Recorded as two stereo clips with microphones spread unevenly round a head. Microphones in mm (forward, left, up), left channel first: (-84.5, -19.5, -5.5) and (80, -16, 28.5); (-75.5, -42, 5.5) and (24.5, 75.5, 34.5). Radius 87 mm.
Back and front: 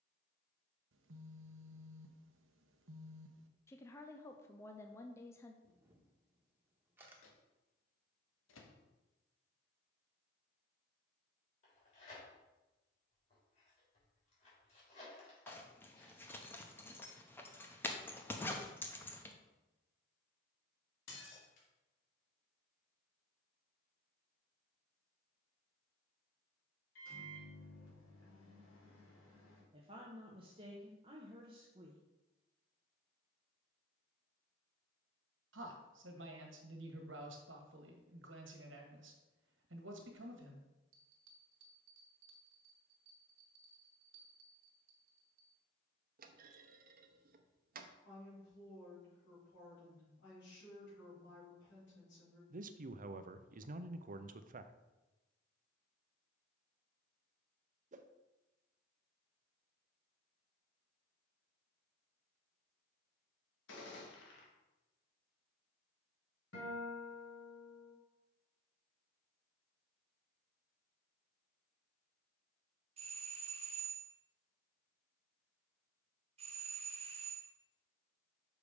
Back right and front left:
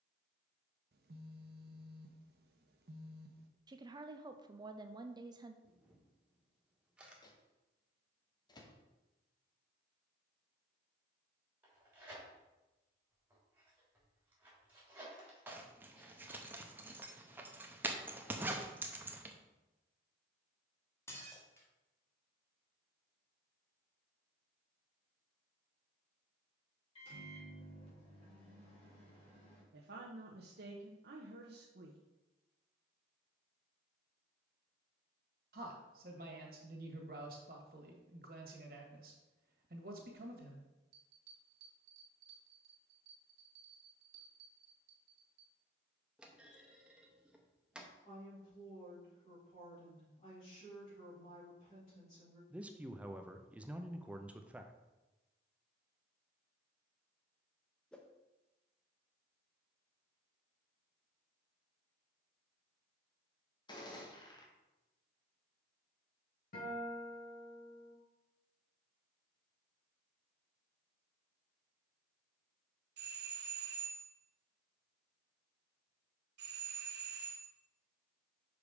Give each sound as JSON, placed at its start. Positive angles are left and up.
{"t": 0.9, "sound": "a phone buzzing", "azimuth_deg": 15, "distance_m": 0.7}
{"t": 3.7, "sound": "a woman speaking", "azimuth_deg": 115, "distance_m": 0.5}
{"t": 5.6, "sound": "a camera shutter", "azimuth_deg": 5, "distance_m": 1.0}
{"t": 7.2, "sound": "a microwave", "azimuth_deg": 165, "distance_m": 1.1}
{"t": 11.6, "sound": "tearing paper", "azimuth_deg": 125, "distance_m": 3.5}
{"t": 15.5, "sound": "a zipper", "azimuth_deg": 95, "distance_m": 0.7}
{"t": 21.1, "sound": "dishes clattering", "azimuth_deg": 155, "distance_m": 1.8}
{"t": 26.9, "sound": "a microwave", "azimuth_deg": 175, "distance_m": 3.5}
{"t": 29.7, "sound": "a woman speaking", "azimuth_deg": 60, "distance_m": 0.9}
{"t": 35.5, "sound": "a man speaking", "azimuth_deg": 10, "distance_m": 1.5}
{"t": 40.9, "sound": "a bell", "azimuth_deg": 10, "distance_m": 1.4}
{"t": 46.2, "sound": "a clunk", "azimuth_deg": -40, "distance_m": 0.7}
{"t": 48.0, "sound": "a woman speaking", "azimuth_deg": 180, "distance_m": 4.0}
{"t": 52.5, "sound": "a man speaking", "azimuth_deg": -40, "distance_m": 0.6}
{"t": 57.9, "sound": "a whoosh", "azimuth_deg": -45, "distance_m": 0.6}
{"t": 63.7, "sound": "a gunshot", "azimuth_deg": 170, "distance_m": 2.0}
{"t": 66.5, "sound": "a guitar", "azimuth_deg": -165, "distance_m": 4.0}
{"t": 73.0, "sound": "a doorbell", "azimuth_deg": 60, "distance_m": 1.3}